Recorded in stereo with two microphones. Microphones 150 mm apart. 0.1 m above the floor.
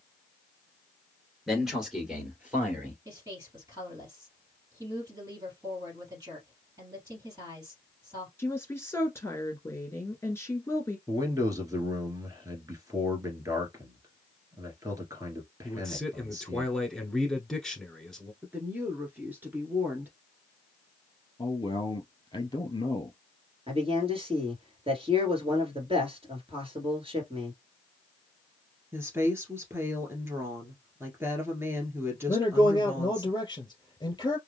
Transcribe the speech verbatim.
Then Trotsky again, fiery. His face was colourless. He moved the lever forward with a jerk, and lifting his eyes, saw... She must be so tired waiting, and she will be... The windows of the room had before been darkened, and I felt a kind of panic. He would sit in the twilight and read a dictionary as... But the mule refused to be warned. Oh, well, I don't know. I began to see that here was one of the best of possible shipmates. His face was pale and drawn, like that of a man who had just... Men are going out in all directions, and Kirk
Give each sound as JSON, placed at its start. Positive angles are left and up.
{"t": 1.5, "sound": "a man speaking", "side_deg": 0, "distance_m": 2.0}
{"t": 3.0, "sound": "a woman speaking", "side_deg": -20, "distance_m": 3.0}
{"t": 8.4, "sound": "a woman speaking", "side_deg": 15, "distance_m": 1.7}
{"t": 11.1, "sound": "a man speaking", "side_deg": -25, "distance_m": 1.5}
{"t": 15.6, "sound": "a man speaking", "side_deg": 5, "distance_m": 1.1}
{"t": 18.4, "sound": "a woman speaking", "side_deg": -15, "distance_m": 1.2}
{"t": 21.4, "sound": "a man speaking", "side_deg": 25, "distance_m": 2.5}
{"t": 23.7, "sound": "a man speaking", "side_deg": -40, "distance_m": 2.0}
{"t": 28.9, "sound": "a woman speaking", "side_deg": -15, "distance_m": 1.6}
{"t": 32.3, "sound": "a man speaking", "side_deg": 30, "distance_m": 2.0}